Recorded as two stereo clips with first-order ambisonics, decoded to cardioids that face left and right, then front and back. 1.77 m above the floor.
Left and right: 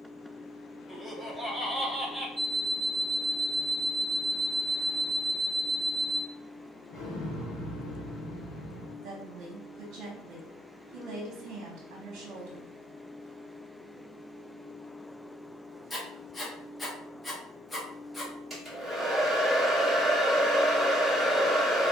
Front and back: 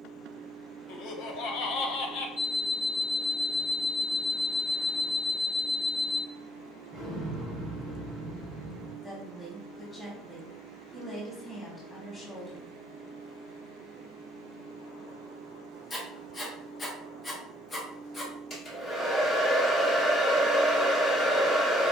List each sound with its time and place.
0.9 s laughter: 5° right, 0.6 m
2.4 s an alarm clock: 35° right, 0.9 m
6.9 s an explosion: 45° left, 1.4 m
9.0 s a woman speaking: 75° right, 0.9 m
15.9 s writing: 25° left, 0.7 m
18.5 s a hair dryer: 5° right, 1.4 m